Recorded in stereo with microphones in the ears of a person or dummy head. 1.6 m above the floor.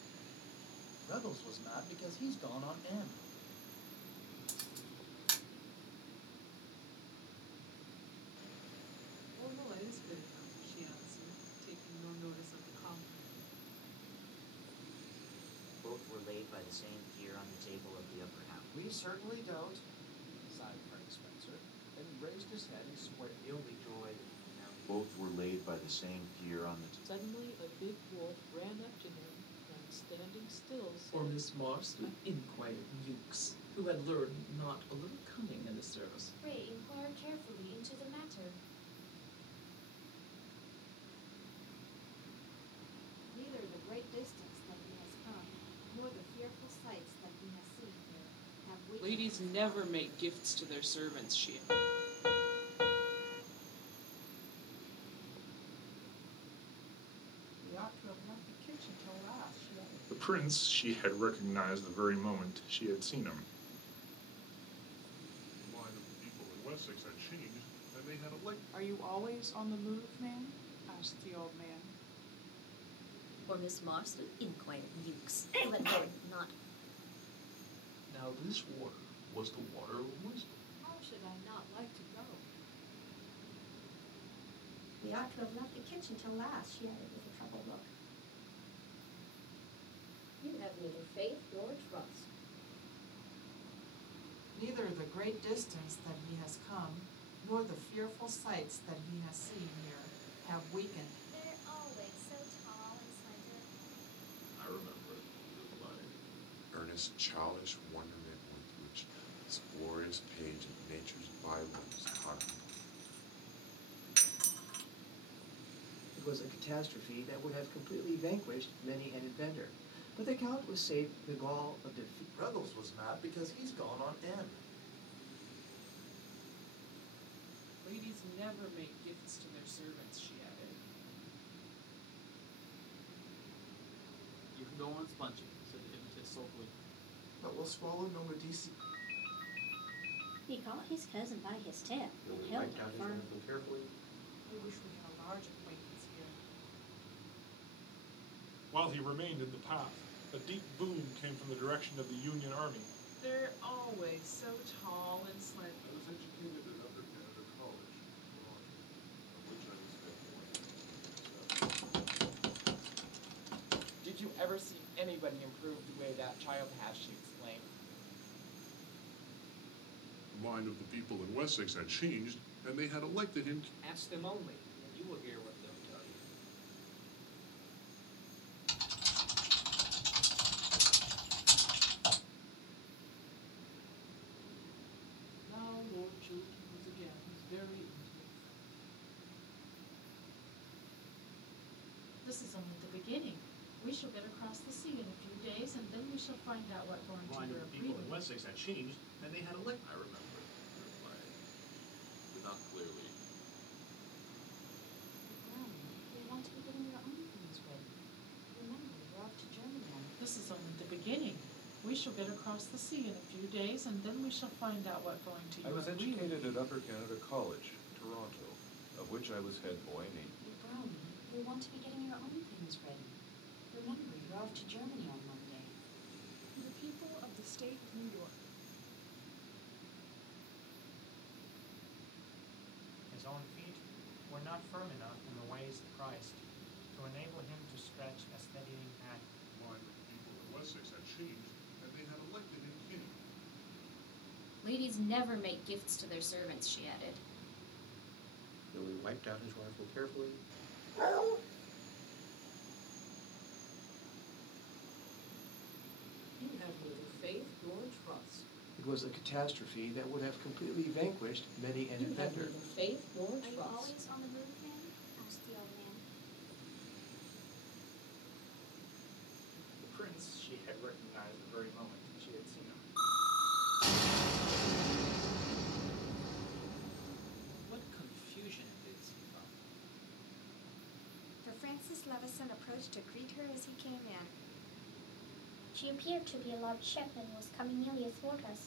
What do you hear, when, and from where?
1.0 s a man speaking: 35° left (ahead or behind), 0.6 m
4.5 s a camera shutter: 25° right (ahead or behind), 0.6 m
9.4 s a woman speaking: 65° right (ahead or behind), 0.8 m
15.8 s a man speaking: 10° left (ahead or behind), 0.9 m
18.7 s a man speaking: 30° left (ahead or behind), 0.8 m
23.4 s a man speaking: 5° left (ahead or behind), 0.9 m
24.9 s a man speaking: 35° left (ahead or behind), 1.1 m
27.1 s a woman speaking: 25° left (ahead or behind), 0.6 m
31.1 s a woman speaking: 50° left (ahead or behind), 1.3 m
36.4 s a woman speaking: 25° left (ahead or behind), 1.5 m
43.3 s a woman speaking: 40° left (ahead or behind), 0.6 m
49.0 s a woman speaking: 20° right (ahead or behind), 0.6 m
51.7 s a piano: 15° left (ahead or behind), 0.6 m
57.6 s a woman speaking: 30° right (ahead or behind), 0.6 m
60.1 s a man speaking: 5° left (ahead or behind), 0.6 m
65.6 s a man speaking: 10° left (ahead or behind), 1.1 m
68.7 s a woman speaking: 5° right (ahead or behind), 0.6 m
73.5 s a woman speaking: 75° left (ahead or behind), 0.5 m
75.5 s a sneeze: 10° left (ahead or behind), 0.5 m
78.1 s a man speaking: 20° right (ahead or behind), 0.9 m
80.8 s a woman speaking: 50° right (ahead or behind), 0.7 m
85.0 s a woman speaking: 65° left (ahead or behind), 1.4 m
90.4 s a woman speaking: 15° left (ahead or behind), 0.9 m
94.5 s a woman speaking: 55° right (ahead or behind), 1.1 m
101.3 s a woman speaking: 55° right (ahead or behind), 0.9 m
104.5 s a man speaking: 75° left (ahead or behind), 1.6 m
106.7 s a man speaking: 65° left (ahead or behind), 0.6 m
111.7 s a doorbell: 75° right (ahead or behind), 0.8 m
116.2 s a man speaking: 15° left (ahead or behind), 0.6 m
122.3 s a man speaking: 55° right (ahead or behind), 0.9 m
127.8 s a woman speaking: 60° right (ahead or behind), 0.6 m
134.5 s a man speaking: 5° right (ahead or behind), 0.6 m
137.4 s a woman speaking: 25° left (ahead or behind), 1.7 m
138.8 s a ringtone: 15° left (ahead or behind), 0.9 m
140.5 s a woman speaking: 15° right (ahead or behind), 0.6 m
142.2 s a man speaking: 70° left (ahead or behind), 1.2 m
144.5 s a woman speaking: 15° right (ahead or behind), 0.9 m
148.7 s a man speaking: 30° right (ahead or behind), 0.6 m
153.2 s a woman speaking: 80° left, 1.3 m
155.8 s a man speaking: 60° left (ahead or behind), 1.0 m
160.5 s a rattle: 70° right (ahead or behind), 0.6 m
164.0 s a woman speaking: 35° right (ahead or behind), 0.5 m
170.3 s a man speaking: 70° right (ahead or behind), 0.6 m
173.8 s a man speaking: 5° right (ahead or behind), 0.7 m
178.7 s typing on a keyboard: 55° left (ahead or behind), 1.1 m
185.4 s a woman speaking: 65° left (ahead or behind), 0.7 m
192.2 s a woman speaking: 60° left (ahead or behind), 1.0 m
197.2 s a man speaking: 20° left (ahead or behind), 1.0 m
199.8 s a man speaking: 70° left (ahead or behind), 0.7 m
205.3 s a woman speaking: 15° right (ahead or behind), 0.8 m
210.2 s a woman speaking: 25° right (ahead or behind), 0.7 m
215.6 s a man speaking: 15° left (ahead or behind), 0.7 m
220.4 s a woman speaking: 20° left (ahead or behind), 1.5 m
226.6 s a woman speaking: 75° right (ahead or behind), 0.5 m
233.1 s a man speaking: 5° left (ahead or behind), 1.0 m
239.5 s a man speaking: 80° left, 1.2 m
244.6 s a woman speaking: 60° left (ahead or behind), 0.5 m
248.7 s a man speaking: 70° right (ahead or behind), 0.6 m
250.9 s a dog barking: 45° right (ahead or behind), 1.3 m
256.4 s a woman speaking: 70° right (ahead or behind), 1.0 m
258.8 s a man speaking: 25° left (ahead or behind), 0.6 m
262.0 s a woman speaking: 35° left (ahead or behind), 0.7 m
263.4 s a woman speaking: 40° left (ahead or behind), 1.2 m
269.8 s a man speaking: 20° left (ahead or behind), 0.9 m
273.0 s an explosion: 25° left (ahead or behind), 1.9 m
277.7 s a man speaking: 40° left (ahead or behind), 0.8 m
281.4 s a woman speaking: 75° left (ahead or behind), 0.5 m
285.7 s a woman speaking: 20° left (ahead or behind), 1.2 m